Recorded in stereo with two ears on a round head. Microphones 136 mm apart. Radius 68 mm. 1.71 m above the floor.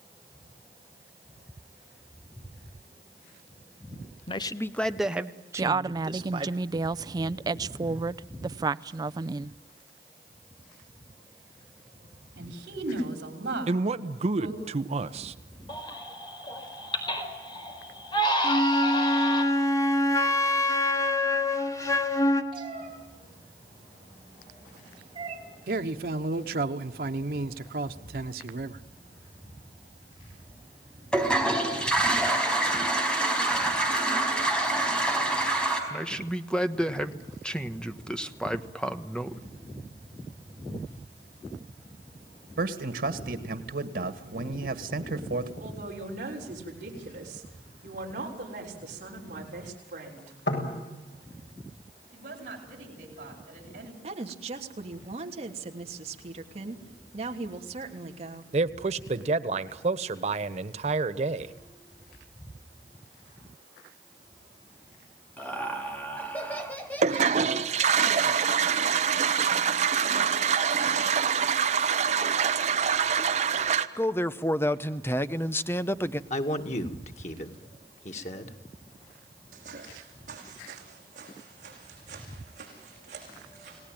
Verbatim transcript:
And I should be glad to have the automatic in Jimmy Dale's hand edged forward the fraction of an inch. And he knows a lot. And what good to us? Here he found little trouble in finding means to cross the Tennessee River. I should be glad to have change of this five-pound note. First entrust the attempt to a dove when ye have sent her forth. Although your nose is ridiculous, you are not the less the son of my best friend. It was not fitting, they thought, that an enemy... That is just what he wanted, said Missus Peterkin. Now he will certainly go. They have pushed the deadline closer by an entire day. Go therefore, thou Tintaggon, and stand up again. I want you to keep it, he said.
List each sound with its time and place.
4.3 s a man speaking: 35° left (ahead or behind), 0.9 m; by 6.6 s 35° right (ahead or behind), 2 m
5.6 s a woman speaking: 25° right (ahead or behind), 0.6 m
12.4 s a woman speaking: 75° right (ahead or behind), 6 m
13.7 s a man speaking: 45° right (ahead or behind), 0.9 m
15.7 s a baby crying: 30° left (ahead or behind), 5 m
18.4 s a flute: 20° left (ahead or behind), 2 m
22.5 s a cat meowing: 35° right (ahead or behind), 5 m
25.7 s a man speaking: 65° right (ahead or behind), 1.2 m
31.1 s a toilet flushing: 5° left (ahead or behind), 4.5 m
35.9 s a man speaking: 5° left (ahead or behind), 1.3 m
42.6 s a man speaking: 75° right (ahead or behind), 1.9 m
45.6 s a man speaking: 55° right (ahead or behind), 6.5 m
50.5 s knocking: 85° left, 8 m
52.1 s a woman speaking: 55° right (ahead or behind), 9 m
54.0 s a woman speaking: 40° right (ahead or behind), 3 m
58.5 s a man speaking: 45° right (ahead or behind), 1.3 m
65.4 s laughter: 10° left (ahead or behind), 4.5 m
67.0 s a toilet flushing: 45° right (ahead or behind), 1.2 m
74.0 s a man speaking: 15° left (ahead or behind), 0.8 m
76.3 s a man speaking: 45° left (ahead or behind), 2 m
79.5 s footsteps: 55° right (ahead or behind), 5.5 m; by 83.8 s 50° right (ahead or behind), 9 m